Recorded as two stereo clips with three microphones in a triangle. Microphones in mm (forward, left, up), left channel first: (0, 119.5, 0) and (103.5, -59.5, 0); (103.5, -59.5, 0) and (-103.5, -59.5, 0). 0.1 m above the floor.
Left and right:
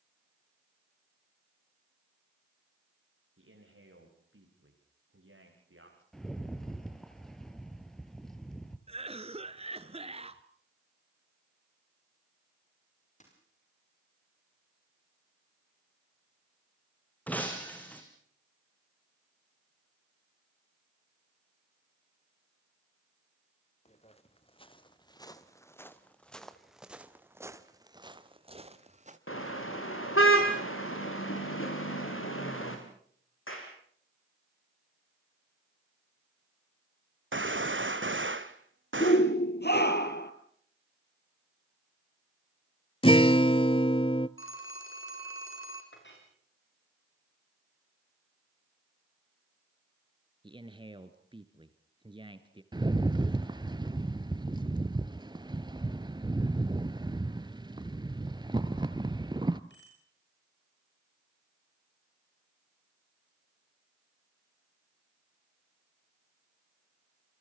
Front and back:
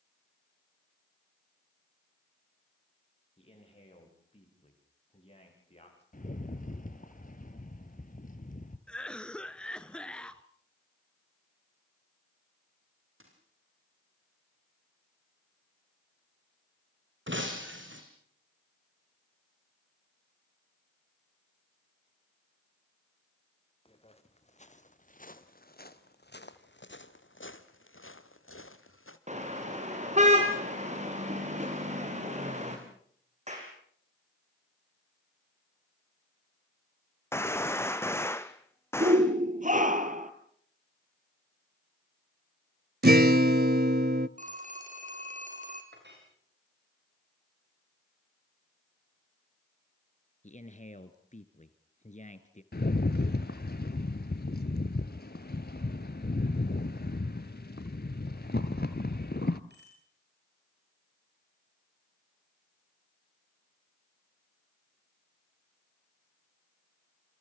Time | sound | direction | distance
3.4 | a man speaking | 60° right | 9.5 m
6.1 | a rattle | 30° left | 1.9 m
8.9 | a cough | 80° right | 1.2 m
13.2 | a dropped coin | 175° left | 9.5 m
17.3 | breaking glass | 160° right | 4.5 m
23.9 | footsteps | 60° left | 3 m
29.3 | a car horn | 125° left | 6 m
33.5 | a clap | 125° left | 6.5 m
37.3 | a gunshot | 80° right | 1.4 m
39.0 | a shout | 135° left | 2 m
43.0 | a guitar | 175° left | 0.7 m
44.4 | a phone ringing | 130° left | 3 m
45.9 | a clink | 145° left | 8 m
50.4 | a man speaking | 10° right | 1.9 m
52.7 | a rattle | 5° left | 0.9 m
59.7 | a bicycle bell | 145° left | 9.5 m